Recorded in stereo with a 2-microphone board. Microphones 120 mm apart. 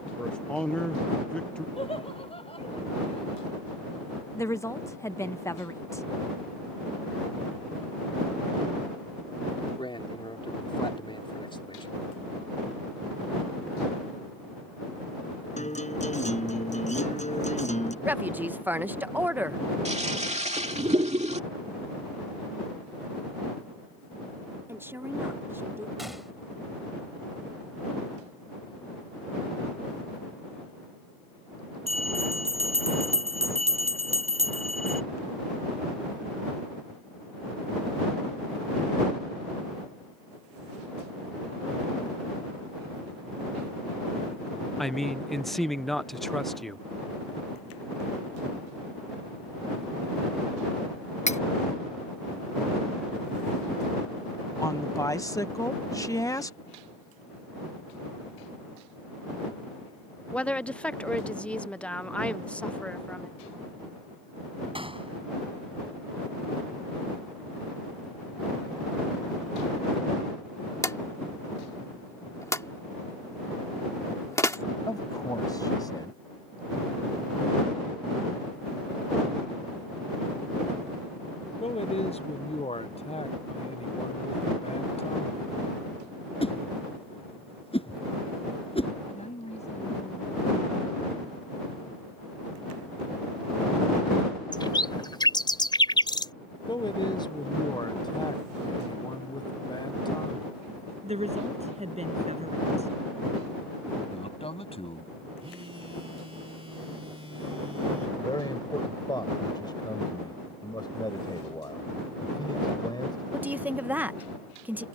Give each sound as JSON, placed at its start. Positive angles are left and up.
{"t": 0.1, "sound": "a man speaking", "side_deg": 10}
{"t": 1.8, "sound": "laughter", "side_deg": 55}
{"t": 4.3, "sound": "a woman speaking", "side_deg": 25}
{"t": 9.8, "sound": "a man speaking", "side_deg": 45}
{"t": 15.6, "sound": "a guitar", "side_deg": 80}
{"t": 18.1, "sound": "a woman speaking", "side_deg": -15}
{"t": 19.9, "sound": "a toilet flushing", "side_deg": -65}
{"t": 24.7, "sound": "a woman speaking", "side_deg": -20}
{"t": 26.0, "sound": "a gunshot", "side_deg": 0}
{"t": 31.9, "sound": "a bell", "side_deg": -65}
{"t": 44.8, "sound": "a man speaking", "side_deg": 0}
{"t": 51.3, "sound": "cutlery clinking", "side_deg": 70}
{"t": 54.6, "sound": "a woman speaking", "side_deg": 25}
{"t": 60.3, "sound": "a woman speaking", "side_deg": 10}
{"t": 64.8, "sound": "a gunshot", "side_deg": -50}
{"t": 70.8, "sound": "a drawer", "side_deg": 25}
{"t": 74.9, "sound": "a man speaking", "side_deg": 30}
{"t": 81.6, "sound": "a man speaking", "side_deg": 55}
{"t": 86.4, "sound": "a whoosh", "side_deg": 50}
{"t": 89.0, "sound": "a woman speaking", "side_deg": 65}
{"t": 94.5, "sound": "a bird", "side_deg": 35}
{"t": 96.7, "sound": "a man speaking", "side_deg": 35}
{"t": 101.0, "sound": "a woman speaking", "side_deg": -65}
{"t": 104.1, "sound": "a man speaking", "side_deg": 55}
{"t": 105.4, "sound": "a phone buzzing", "side_deg": -50}
{"t": 108.2, "sound": "a man speaking", "side_deg": 35}
{"t": 113.3, "sound": "a woman speaking", "side_deg": -15}